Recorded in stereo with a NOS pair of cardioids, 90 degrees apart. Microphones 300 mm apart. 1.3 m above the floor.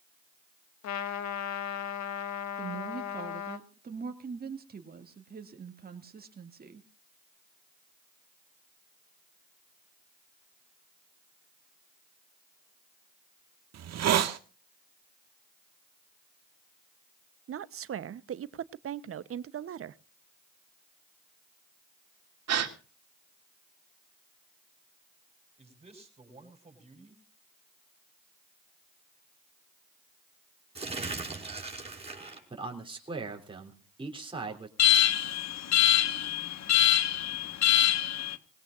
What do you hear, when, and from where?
0.8 s a trumpet: 70° left, 1.8 m
2.6 s a woman speaking: 30° right, 2.5 m
13.7 s a hiss: 65° right, 1.7 m
17.5 s a woman speaking: 50° right, 1.0 m
22.5 s a gasp: 60° right, 2.5 m
25.6 s a man speaking: 20° right, 6.5 m
30.8 s crumpling: 20° right, 5.5 m
32.5 s a man speaking: 15° right, 3.5 m
34.8 s an alarm: 70° left, 1.4 m